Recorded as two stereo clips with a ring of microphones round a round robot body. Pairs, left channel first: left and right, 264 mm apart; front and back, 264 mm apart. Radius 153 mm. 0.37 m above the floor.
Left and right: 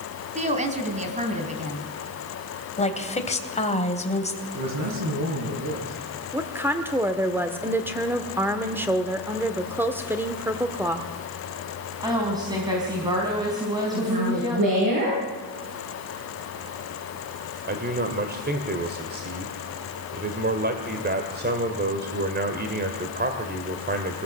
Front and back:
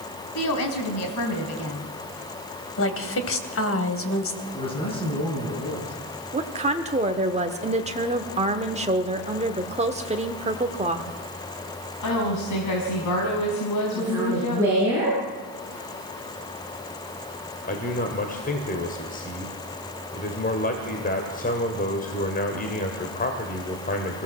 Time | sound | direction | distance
0.3 | a woman speaking | 30° right | 4 m
2.8 | a woman speaking | 25° left | 3 m
4.5 | a man speaking | 70° right | 7.5 m
6.3 | a woman speaking | 160° right | 1.2 m
12.0 | a woman speaking | 15° right | 4.5 m
13.9 | a woman speaking | 100° right | 7.5 m
17.6 | a man speaking | 50° right | 1.9 m